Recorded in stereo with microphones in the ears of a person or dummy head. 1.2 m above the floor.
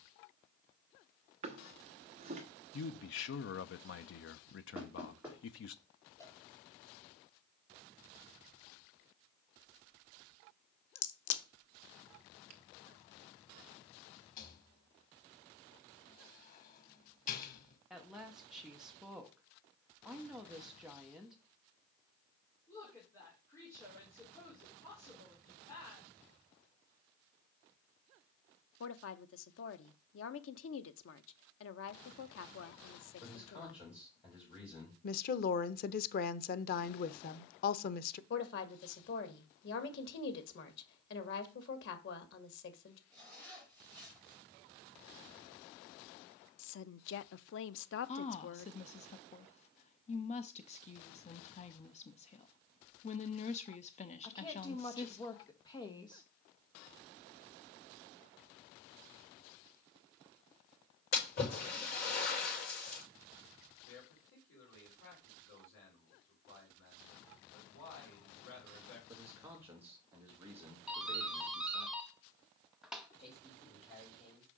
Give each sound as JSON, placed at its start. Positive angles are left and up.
{"t": 1.4, "sound": "a drawer", "side_deg": -35, "distance_m": 0.9}
{"t": 2.7, "sound": "a man speaking", "side_deg": 65, "distance_m": 0.6}
{"t": 4.8, "sound": "knocking", "side_deg": -5, "distance_m": 3.5}
{"t": 6.2, "sound": "a cowbell", "side_deg": 20, "distance_m": 1.7}
{"t": 10.9, "sound": "a crack", "side_deg": 70, "distance_m": 1.1}
{"t": 12.5, "sound": "a finger snap", "side_deg": -50, "distance_m": 0.9}
{"t": 14.4, "sound": "a rattle", "side_deg": 45, "distance_m": 1.4}
{"t": 17.9, "sound": "a woman speaking", "side_deg": 0, "distance_m": 0.9}
{"t": 22.7, "sound": "a woman speaking", "side_deg": 20, "distance_m": 4.0}
{"t": 28.8, "sound": "a woman speaking", "side_deg": 75, "distance_m": 0.9}
{"t": 33.2, "sound": "a man speaking", "side_deg": 35, "distance_m": 5.0}
{"t": 35.0, "sound": "a woman speaking", "side_deg": 55, "distance_m": 0.8}
{"t": 38.3, "sound": "a woman speaking", "side_deg": 65, "distance_m": 1.6}
{"t": 43.1, "sound": "a zipper", "side_deg": 10, "distance_m": 5.0}
{"t": 46.6, "sound": "a woman speaking", "side_deg": 65, "distance_m": 0.5}
{"t": 48.1, "sound": "a woman speaking", "side_deg": 30, "distance_m": 0.6}
{"t": 54.2, "sound": "a woman speaking", "side_deg": 25, "distance_m": 1.3}
{"t": 61.1, "sound": "a splash", "side_deg": 55, "distance_m": 5.5}
{"t": 63.9, "sound": "a man speaking", "side_deg": 65, "distance_m": 4.5}
{"t": 69.1, "sound": "a man speaking", "side_deg": -10, "distance_m": 1.9}
{"t": 70.9, "sound": "a doorbell", "side_deg": 0, "distance_m": 0.7}
{"t": 73.2, "sound": "a man speaking", "side_deg": 40, "distance_m": 5.0}